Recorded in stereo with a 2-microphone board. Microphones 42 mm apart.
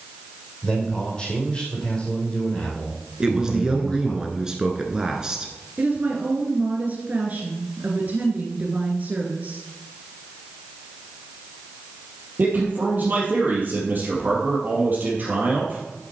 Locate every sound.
0.6 s a man speaking: 25° left (ahead or behind), 3.5 m
3.2 s a man speaking: 15° right (ahead or behind), 1.1 m
5.8 s a woman speaking: 40° right (ahead or behind), 1.7 m
12.4 s a man speaking: 45° right (ahead or behind), 2.5 m